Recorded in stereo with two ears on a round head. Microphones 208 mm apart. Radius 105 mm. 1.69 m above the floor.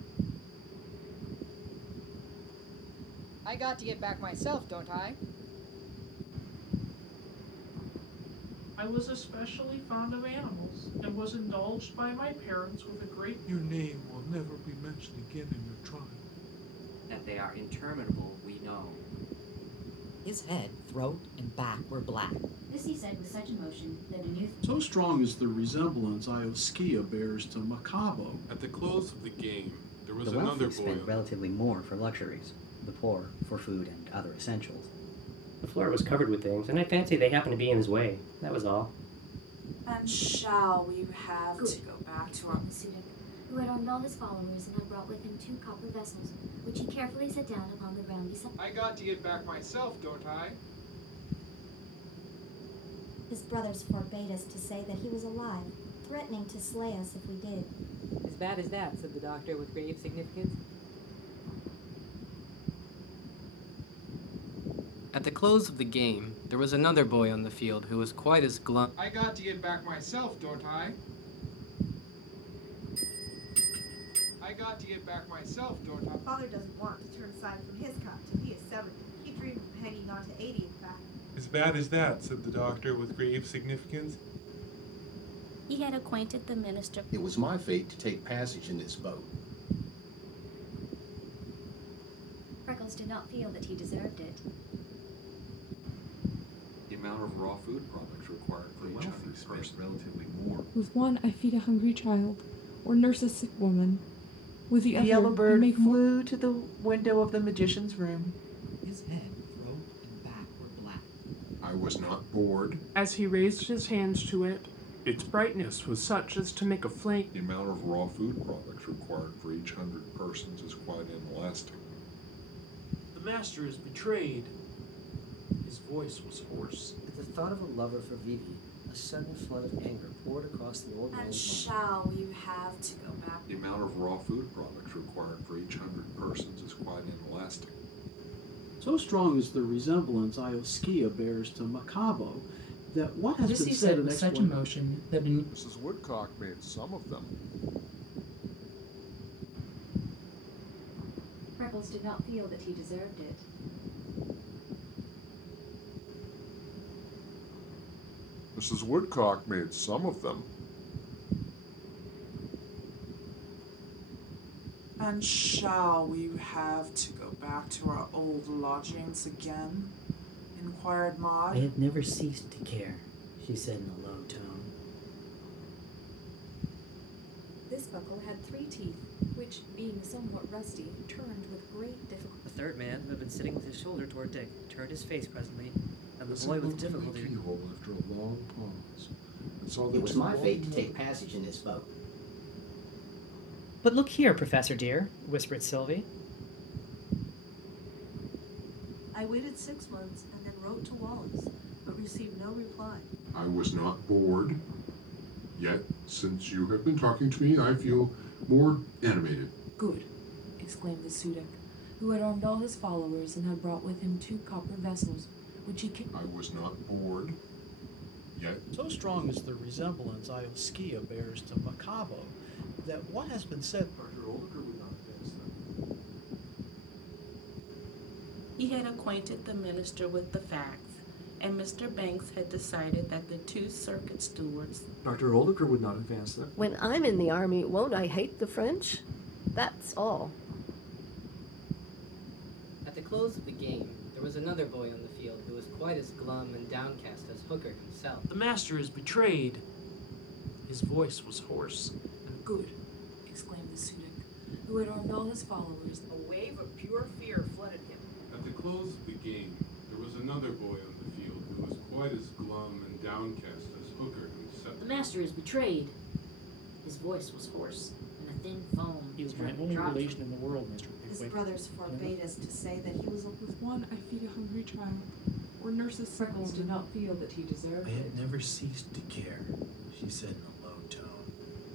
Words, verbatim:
I got to get back myself, don't I? I was especially fond of animals, and was indulged by my parents with a great... Your name will never be mentioned again in your tribe. That they are interminable, we know. His head, throat, and back were black. This he said with such emotion that a new... So strong is the resemblance Ioskia bears to Makabo. At the close of the game, there was the another boy... The wealthy spent relatively more for luxuries, the poor for food and other essentials. The floor was covered with things, and I fancy they happened to be in his way. That was all. And shall we have Good. to go back to our... Sudik, who had armed all his followers and had brought with him two copper vessels, which he carefully set down upon the ground beside... I got to get back myself, don't I? His brothers forbade us to say that he was alive, threatening to slay us if we did. As bad as that, said the doctor with grave significance. At the close of the game, there was another boy on the field who was quite as glum. I got to get back myself, don't I? I got to get back myself, don't I? Father doesn't want to turn aside from his cut till he is seventy. He dreamed of hanging on to eighty, in fact. As bad as that, said the doctor with grave significance. He had acquainted the minister. It was my fate to take passage in this boat. Freckles did not feel that he deserved it. The amount of raw food products required for each other spent relatively more. With one, I feed a hungry child, or nurse a sick woman. With the, the other, yellow bird make flew more... to the window of the magician's room. His head, throat, and back were black. I was not bored. As he raised his hands to it, its brightness was such as to make a flame. The amount of raw food products required for each hundred persons is quite inelastic. The master is betrayed. His voice was hoarse. At the thought of a lover for Vivi, a sudden flood of anger poured across the old man's mind. And shall you have to go back? The amount of raw food products required for each hundred persons is quite inelastic. So strong is the resemblance Ioskia bears to Makabo that what has this been said with such emotion that in Missus Woodcock made some of them. Freckles did not feel that he deserved it. Missus Woodcock made some of them. And shall we have to go back to our old lodgings again? Inquired Maud. I have never ceased to care, she said in a low tone. This buckle had three teeth, which, being somewhat rusty, turned with great difficulty. The third man, who had been sitting with his shoulder toward Dick, turned his face presently, and the boy with difficulty keyhole after a long pause. And saw it was my fate to take passage in this boat. But look here, Professor dear, whispered Sylvie. I waited six months and then wrote to Wallace, but received no reply. I was not bored. Yet, since you have been talking to me, I feel more animated. Good, exclaimed the Sudik, who had armed all his followers and had brought with him two copper vessels, which he ca- I was not bored. Yet. So strong is the resemblance Ioskia bears to Makabo that what has been said Carter Older would not advance them. He had acquainted the minister with the facts, and Mister Banks had decided that the two circuit stewards... Doctor Older would not advance them. When I'm in the army, won't I hate the French? That's all. At the close of the game, there was another boy on the field who was quite as glum and downcast as Hooker himself. The master is betrayed. His voice was hoarse. Good, exclaimed the Sudik, who had armed all his followers. A wave of pure fear flooded him. At the close of the game, there was another boy on the field who was quite as glum and downcast as Hooker himself. The master is betrayed. His voice was hoarse, and a thin foam. He was my only relation in the world, Mister Pickwick. His brothers forbade us to say that he was a... With one, I feed a hungry child, or nurse a sick woman. Freckles did not feel that he deserved it. I had never ceased to care, she said in a low tone.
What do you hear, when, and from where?
3.5 s a woman speaking: 20° right (ahead or behind), 0.7 m
8.8 s a woman speaking: 80° right, 5.5 m
13.5 s a man speaking: 5° right (ahead or behind), 1.0 m
17.1 s a man speaking: 65° right (ahead or behind), 3 m
20.2 s a man speaking: 20° left (ahead or behind), 0.8 m
22.7 s a woman speaking: 60° right (ahead or behind), 4 m
24.6 s a man speaking: 50° right (ahead or behind), 2 m
28.5 s a man speaking: 65° right (ahead or behind), 1.4 m
30.2 s a man speaking: 40° left (ahead or behind), 0.7 m
35.6 s a man speaking: 30° right (ahead or behind), 1.0 m
39.9 s a woman speaking: 80° right, 4.5 m
41.6 s a woman speaking: 80° right, 5 m
48.6 s a woman speaking: 80° right, 3.5 m
53.3 s a woman speaking: 20° left (ahead or behind), 2.5 m
58.3 s a man speaking: 25° right (ahead or behind), 0.8 m
65.1 s a man speaking: 80° left, 0.5 m
69.0 s a woman speaking: 50° right (ahead or behind), 3 m
73.0 s a bell: 85° right, 5.5 m
74.4 s a woman speaking: 80° right, 2.5 m
76.3 s a woman speaking: 70° right (ahead or behind), 1.8 m
81.4 s a man speaking: 50° right (ahead or behind), 1.5 m
85.7 s a woman speaking: 80° right, 0.7 m
87.1 s a man speaking: 15° right (ahead or behind), 1.6 m
92.7 s a woman speaking: 45° right (ahead or behind), 2.5 m
96.9 s a man speaking: 85° right, 3 m
98.8 s a man speaking: 80° right, 5.5 m
100.8 s a woman speaking: 25° left (ahead or behind), 0.5 m
105.0 s a woman speaking: 5° left (ahead or behind), 1.3 m
108.8 s a man speaking: 80° right, 6.5 m
111.6 s a man speaking: 80° right, 3 m
113.0 s a woman speaking: 10° right (ahead or behind), 0.7 m
117.3 s a man speaking: 30° right (ahead or behind), 2.0 m
123.2 s a man speaking: 65° right (ahead or behind), 4 m
127.1 s a man speaking: 65° right (ahead or behind), 1.8 m
131.1 s a woman speaking: 65° right (ahead or behind), 4 m
133.5 s a man speaking: 75° right (ahead or behind), 3 m
138.8 s a man speaking: 45° right (ahead or behind), 1.9 m
143.5 s a woman speaking: 50° right (ahead or behind), 1.5 m
145.5 s a man speaking: 15° left (ahead or behind), 0.6 m
151.6 s a woman speaking: 75° right (ahead or behind), 3 m
158.6 s a man speaking: 10° left (ahead or behind), 0.8 m
165.0 s a woman speaking: 75° right (ahead or behind), 2.5 m
171.5 s a man speaking: 35° right (ahead or behind), 0.9 m
177.7 s a woman speaking: 45° right (ahead or behind), 2.5 m
182.4 s a man speaking: 50° right (ahead or behind), 1.0 m
186.3 s a man speaking: 65° right (ahead or behind), 1.7 m
189.9 s a man speaking: 70° right (ahead or behind), 1.7 m
193.8 s a man speaking: 30° left (ahead or behind), 0.7 m
199.1 s a woman speaking: 85° right, 5 m
203.3 s a man speaking: 70° right (ahead or behind), 4 m
209.8 s a woman speaking: 35° right (ahead or behind), 1.6 m
216.1 s a man speaking: 85° right, 6.5 m
218.7 s a man speaking: 30° right (ahead or behind), 1.0 m
224.0 s a man speaking: 85° right, 3.5 m
228.6 s a woman speaking: 70° right (ahead or behind), 1.6 m
235.1 s a man speaking: 80° left, 0.8 m
236.6 s a woman speaking: 10° left (ahead or behind), 0.6 m
242.8 s a man speaking: 75° right (ahead or behind), 5.5 m
248.3 s a man speaking: 75° left (ahead or behind), 0.9 m
252.5 s a woman speaking: 60° right (ahead or behind), 3.5 m
256.1 s a woman speaking: 85° right, 6 m
258.3 s a man speaking: 70° right (ahead or behind), 4 m
264.8 s a man speaking: 70° right (ahead or behind), 3.5 m
269.2 s a man speaking: 30° right (ahead or behind), 1.5 m
271.1 s a woman speaking: 75° right (ahead or behind), 6 m
273.4 s a woman speaking: 60° right (ahead or behind), 3 m
276.2 s a woman speaking: 85° right, 1.9 m
277.8 s a man speaking: 55° right (ahead or behind), 3.5 m